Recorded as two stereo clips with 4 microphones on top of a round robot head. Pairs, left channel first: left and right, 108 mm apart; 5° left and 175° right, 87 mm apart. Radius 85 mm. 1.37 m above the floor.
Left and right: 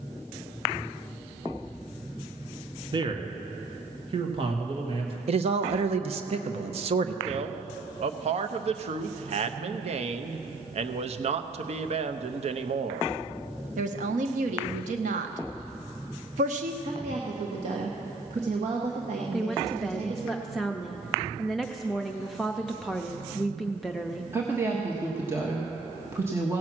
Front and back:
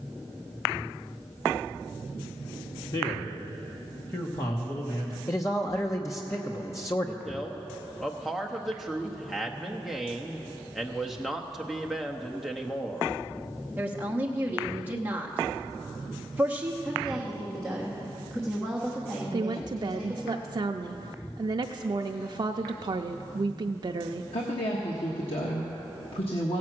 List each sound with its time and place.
2.9 s a man speaking: 45° right, 1.2 m; by 5.2 s 60° right, 2.5 m
5.3 s a man speaking: 65° right, 0.8 m
7.2 s a man speaking: 85° right, 0.8 m
13.8 s a woman speaking: 100° right, 0.9 m
16.8 s a woman speaking: 75° right, 1.2 m
19.3 s a woman speaking: 175° left, 0.5 m
24.3 s a woman speaking: 20° right, 1.3 m